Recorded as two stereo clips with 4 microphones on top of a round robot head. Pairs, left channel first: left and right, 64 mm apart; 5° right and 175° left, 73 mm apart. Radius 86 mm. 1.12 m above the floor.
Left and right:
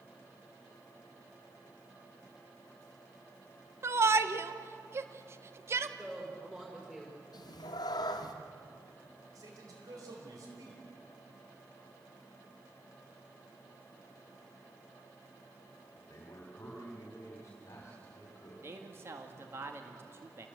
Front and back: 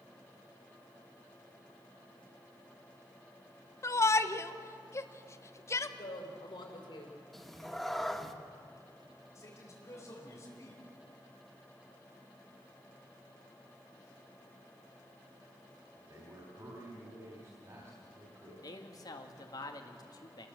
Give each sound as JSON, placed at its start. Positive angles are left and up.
{"t": 3.8, "sound": "a shout", "azimuth_deg": -50, "distance_m": 1.2}
{"t": 6.0, "sound": "a woman speaking", "azimuth_deg": -10, "distance_m": 6.0}
{"t": 7.3, "sound": "a cat meowing", "azimuth_deg": 85, "distance_m": 1.4}
{"t": 9.3, "sound": "a man speaking", "azimuth_deg": -55, "distance_m": 5.0}
{"t": 16.0, "sound": "a man speaking", "azimuth_deg": 130, "distance_m": 3.5}
{"t": 18.6, "sound": "a man speaking", "azimuth_deg": -40, "distance_m": 2.0}